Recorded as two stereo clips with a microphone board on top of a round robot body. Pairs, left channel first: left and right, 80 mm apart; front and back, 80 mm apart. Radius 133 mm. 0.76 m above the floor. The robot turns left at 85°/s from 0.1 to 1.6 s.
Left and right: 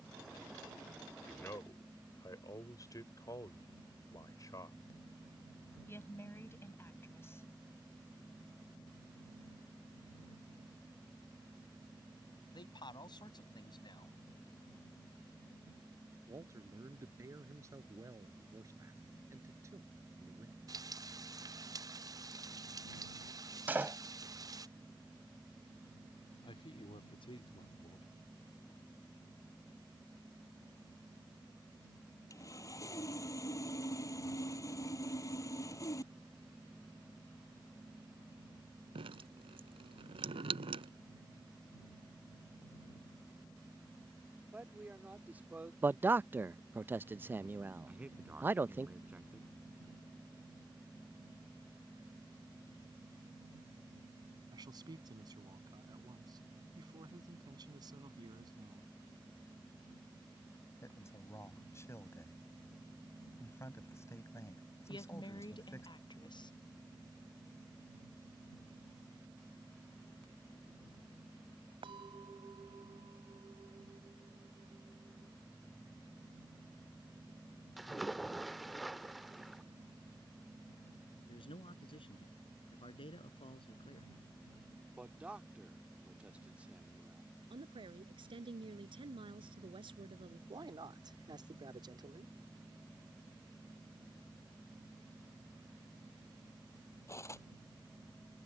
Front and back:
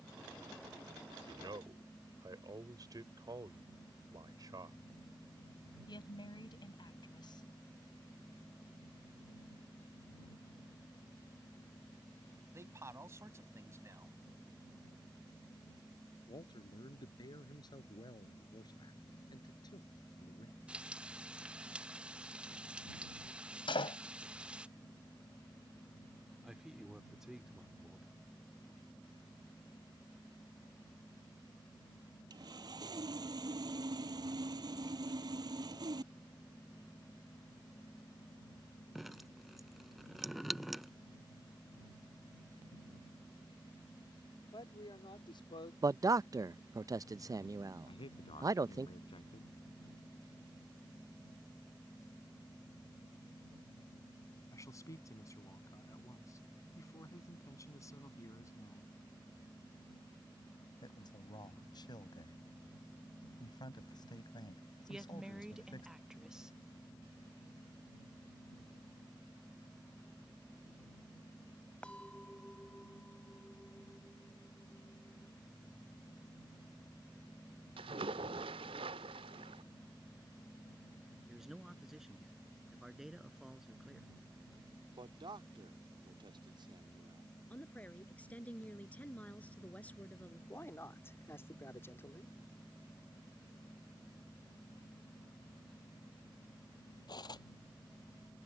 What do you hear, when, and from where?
1.2 s a man speaking: 165° left; by 4.8 s 135° left
5.9 s a woman speaking: 30° left
12.5 s a man speaking: 120° left
16.3 s a man speaking: 35° right
20.7 s frying: 110° right
23.7 s a door slam: 20° right
26.4 s a man speaking: 95° left
32.3 s sawing: 140° left
39.0 s dripping: 95° right
44.5 s a man speaking: 20° right
45.8 s a man speaking: 150° right
47.9 s a man speaking: 15° right
54.5 s a man speaking: 55° right
60.8 s a man speaking: 30° left
64.9 s a woman speaking: 95° left
71.8 s a clink: 80° right
77.8 s a splash: straight behind
81.3 s a man speaking: 95° left
85.0 s a man speaking: 165° right
87.5 s a woman speaking: 75° right
90.5 s a man speaking: 60° right
97.1 s cutlery clinking: 35° left